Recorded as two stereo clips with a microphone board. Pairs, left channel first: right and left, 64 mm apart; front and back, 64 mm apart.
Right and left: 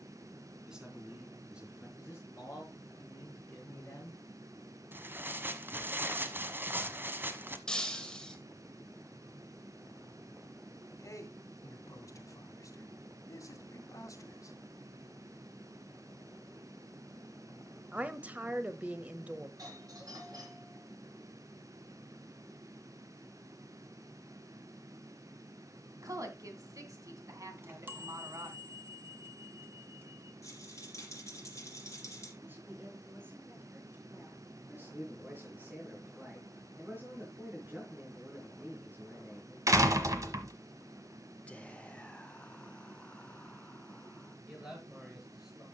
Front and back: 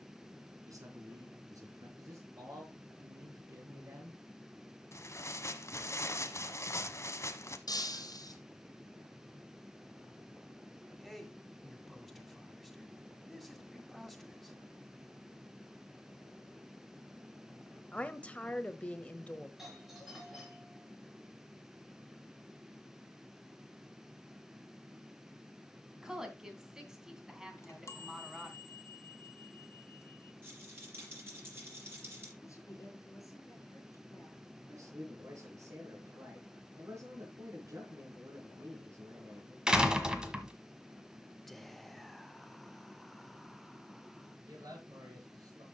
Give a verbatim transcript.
Is that belief? Is it is this all giving them? Hey, you poster forester. This is preposterous. I am tired of being indoors. Kulak gives six keeps the half note at the Moderati. The voice of the sailor flight. I wasn't on the point of jumping into one of the leaves when I Damn. He left or he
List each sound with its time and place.
0.6 s a man speaking: 170° left, 3 m; by 1.9 s 165° left, 4 m
2.0 s a man speaking: 145° right, 4.5 m
4.9 s tearing paper: 35° left, 1.1 m
7.7 s breaking glass: 10° right, 1.7 m
11.0 s a man speaking: 95° right, 2 m
17.9 s a woman speaking: 50° left, 0.9 m
19.6 s a doorbell: 90° left, 6 m
26.0 s a woman speaking: 100° left, 2.5 m
27.6 s a chime: 40° left, 1.7 m
30.4 s a rattle: 130° right, 4.5 m
32.4 s a woman speaking: 35° left, 6.5 m
34.7 s a man speaking: 155° left, 3.5 m
39.7 s a door slam: 105° left, 1.4 m
41.5 s whispering: 85° right, 0.9 m
44.5 s a man speaking: 170° left, 5.5 m